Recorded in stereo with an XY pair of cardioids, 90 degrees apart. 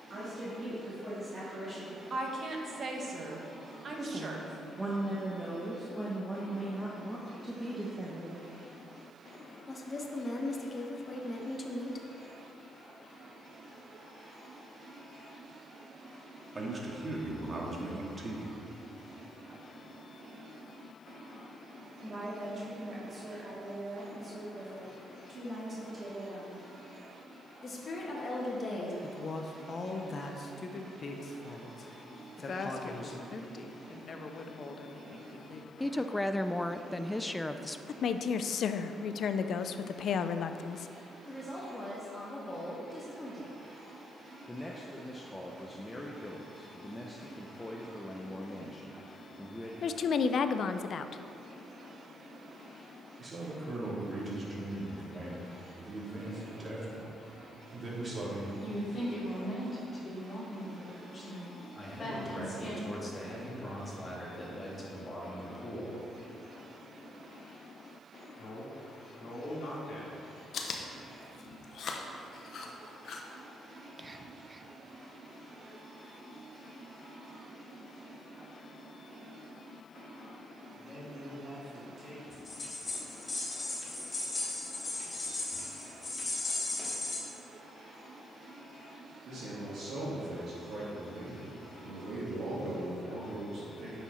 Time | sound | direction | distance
0.1 | a woman speaking | 45° right | 2.5 m
2.1 | a woman speaking | 45° right | 1.7 m
4.0 | a woman speaking | 15° right | 1.5 m
9.7 | a woman speaking | 30° left | 1.2 m
16.6 | a man speaking | 35° right | 2 m
22.0 | a woman speaking | 40° right | 3.5 m
27.6 | a woman speaking | 45° left | 2 m
29.0 | a man speaking | 45° left | 1.0 m
32.4 | a woman speaking | 50° left | 1.0 m
35.8 | a woman speaking | 15° left | 0.5 m
37.9 | a woman speaking | 65° left | 0.5 m
41.2 | a woman speaking | 10° left | 1.9 m
44.5 | a man speaking | 15° left | 0.9 m
49.8 | a woman speaking | 60° left | 0.6 m
53.2 | a man speaking | 35° right | 3.5 m
58.6 | a woman speaking | 30° left | 3.5 m
61.8 | a man speaking | 20° left | 3 m
68.4 | a man speaking | 70° left | 3 m
70.5 | chewing | 65° left | 1.0 m
73.8 | whispering | 25° right | 0.8 m
80.8 | a man speaking | 10° right | 3.5 m
82.3 | a bell | 30° left | 2.5 m
89.2 | a man speaking | 65° right | 3 m